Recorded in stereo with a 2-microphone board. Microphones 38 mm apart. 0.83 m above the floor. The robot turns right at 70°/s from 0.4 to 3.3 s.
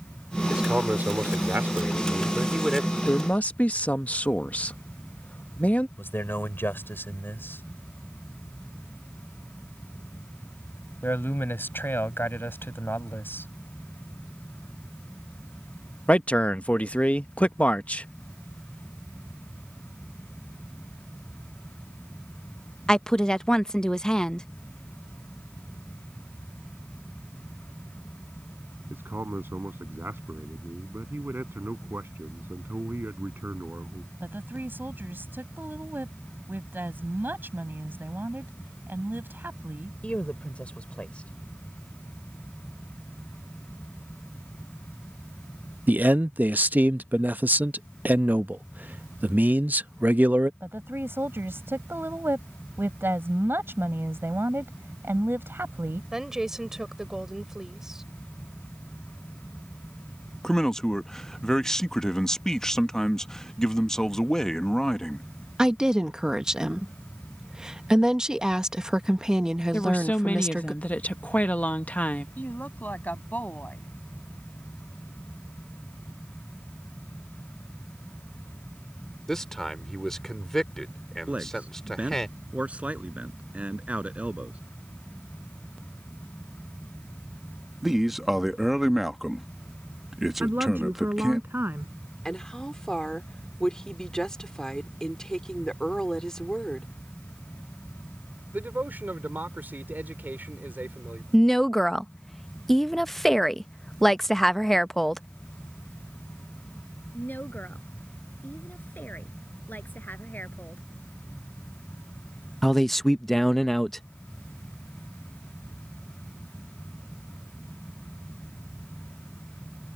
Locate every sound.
0.5 s a man speaking: 165° right; by 2.9 s straight ahead
3.0 s a woman speaking: 45° left (ahead or behind); by 5.9 s 40° left (ahead or behind)
6.0 s a man speaking: 75° left (ahead or behind)
11.0 s a man speaking: 75° left (ahead or behind)
16.1 s a man speaking: 35° left (ahead or behind)
22.9 s a woman speaking: 20° left (ahead or behind)
28.9 s a man speaking: 70° right (ahead or behind)
34.2 s a woman speaking: 65° right (ahead or behind)
40.0 s a man speaking: 35° left (ahead or behind)
45.9 s a man speaking: 55° right (ahead or behind)
50.6 s a woman speaking: 85° right
56.1 s a woman speaking: 10° right (ahead or behind)
60.4 s a man speaking: 15° left (ahead or behind)
65.6 s a woman speaking: 20° right (ahead or behind)
69.7 s a woman speaking: 40° left (ahead or behind)
72.4 s a woman speaking: 45° left (ahead or behind)
79.3 s a man speaking: 15° left (ahead or behind)
81.3 s a man speaking: 35° right (ahead or behind)
87.8 s a man speaking: 5° right (ahead or behind)
90.4 s a woman speaking: 65° right (ahead or behind)
92.2 s a woman speaking: 20° left (ahead or behind)
98.5 s a man speaking: 55° right (ahead or behind)
101.3 s a woman speaking: 5° left (ahead or behind)
107.1 s a woman speaking: 50° left (ahead or behind)
112.6 s a man speaking: 5° left (ahead or behind)